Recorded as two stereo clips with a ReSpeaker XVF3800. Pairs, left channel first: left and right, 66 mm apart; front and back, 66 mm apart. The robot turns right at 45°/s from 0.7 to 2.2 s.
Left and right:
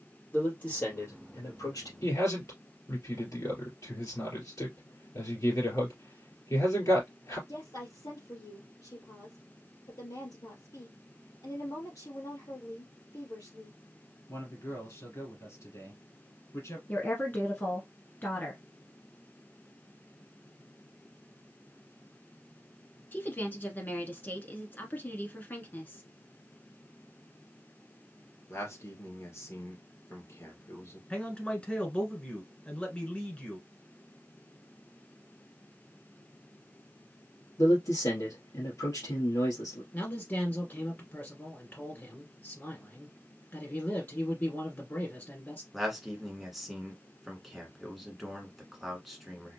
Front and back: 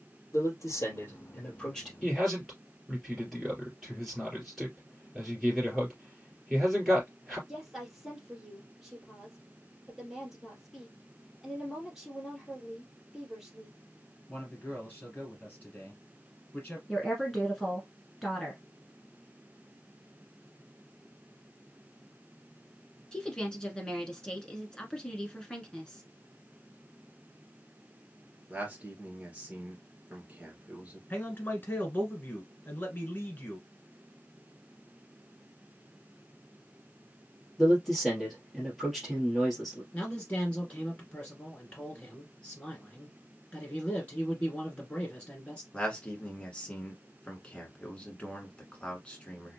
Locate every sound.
0.3 s a man speaking: 30° left, 3 m; by 1.9 s 85° left, 3 m
2.0 s a man speaking: 80° left, 3 m; by 7.4 s 90° left, 3 m
7.5 s a woman speaking: 95° left, 3 m
14.3 s a man speaking: 65° left, 3.5 m
16.9 s a woman speaking: 85° left, 1.2 m
23.1 s a woman speaking: 70° left, 1.3 m
28.5 s a man speaking: 115° left, 2 m
31.1 s a man speaking: 30° left, 1.5 m
37.6 s a man speaking: 90° left, 2.5 m
39.9 s a man speaking: 65° left, 1.9 m
45.7 s a man speaking: 5° right, 1.4 m